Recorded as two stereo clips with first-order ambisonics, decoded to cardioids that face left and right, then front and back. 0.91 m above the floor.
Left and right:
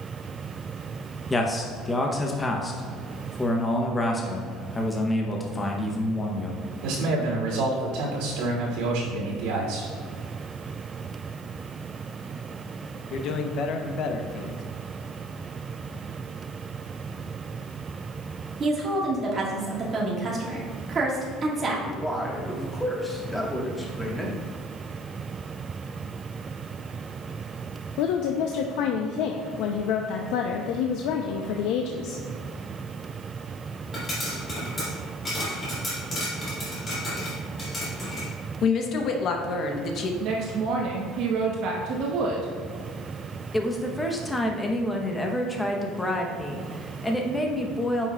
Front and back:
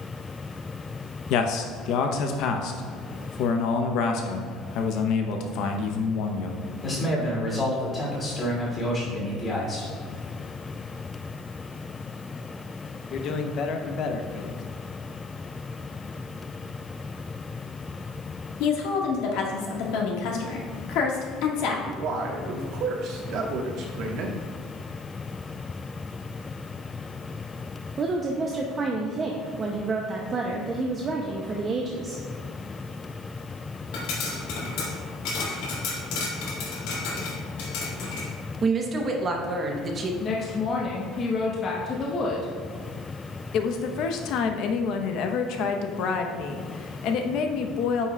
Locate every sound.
1.3 s a man speaking: 10° left, 0.7 m
6.8 s a man speaking: 70° right, 2.5 m
13.1 s a man speaking: 50° left, 0.7 m
18.6 s a woman speaking: 25° right, 1.6 m
21.9 s a man speaking: 175° left, 1.2 m
28.0 s a woman speaking: 115° left, 0.6 m
33.9 s a pop: 15° left, 3 m
38.6 s a woman speaking: 125° left, 0.8 m
40.2 s a woman speaking: 60° right, 1.0 m
43.5 s a woman speaking: 10° left, 0.8 m